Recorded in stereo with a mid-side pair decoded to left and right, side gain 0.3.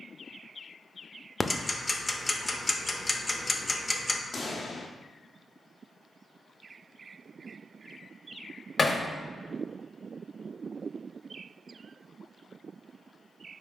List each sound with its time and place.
1.4 s ticking: 30° left, 0.6 m
4.3 s a pop: 65° left, 0.8 m
8.8 s hammering: 50° left, 0.9 m